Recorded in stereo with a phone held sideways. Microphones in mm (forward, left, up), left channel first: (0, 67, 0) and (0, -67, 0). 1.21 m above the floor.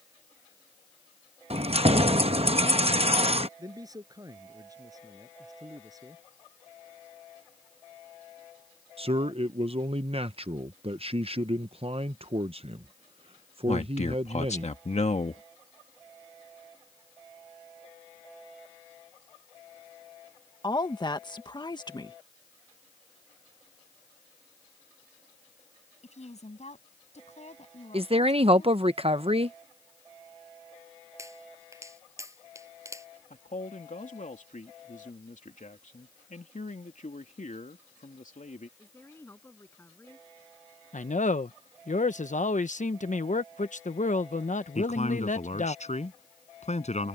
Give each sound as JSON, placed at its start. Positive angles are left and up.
{"t": 1.5, "sound": "keys jangling", "side_deg": -50}
{"t": 3.6, "sound": "a man speaking", "side_deg": -25}
{"t": 9.0, "sound": "a man speaking", "side_deg": -45}
{"t": 13.7, "sound": "a man speaking", "side_deg": 55}
{"t": 20.6, "sound": "a woman speaking", "side_deg": 35}
{"t": 26.0, "sound": "a woman speaking", "side_deg": 55}
{"t": 27.9, "sound": "a woman speaking", "side_deg": -45}
{"t": 31.2, "sound": "a pop", "side_deg": -20}
{"t": 33.3, "sound": "a man speaking", "side_deg": 70}
{"t": 38.8, "sound": "a woman speaking", "side_deg": 20}
{"t": 40.9, "sound": "a man speaking", "side_deg": 70}
{"t": 44.8, "sound": "a man speaking", "side_deg": 60}